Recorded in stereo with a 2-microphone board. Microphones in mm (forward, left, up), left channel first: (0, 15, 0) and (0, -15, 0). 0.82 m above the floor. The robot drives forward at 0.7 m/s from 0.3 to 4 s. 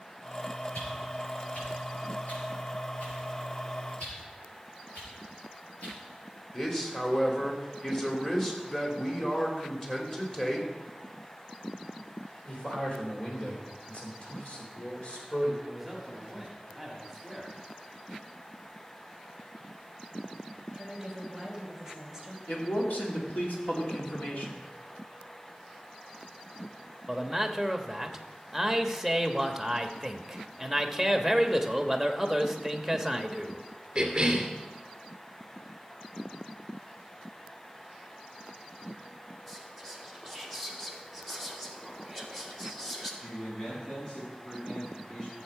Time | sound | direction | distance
0.8 | a whoosh | 85° left | 4 m
6.5 | a man speaking | 20° left (ahead or behind) | 2.5 m
12.5 | a man speaking | 45° left (ahead or behind) | 3 m
15.7 | a man speaking | 5° left (ahead or behind) | 2 m
20.7 | a woman speaking | 10° right (ahead or behind) | 3.5 m
22.5 | a man speaking | 60° left (ahead or behind) | 2.5 m
27.1 | a man speaking | 5° right (ahead or behind) | 0.9 m
34.0 | a cough | 25° right (ahead or behind) | 2 m
39.5 | whispering | 5° left (ahead or behind) | 2 m
43.2 | a man speaking | 30° left (ahead or behind) | 4 m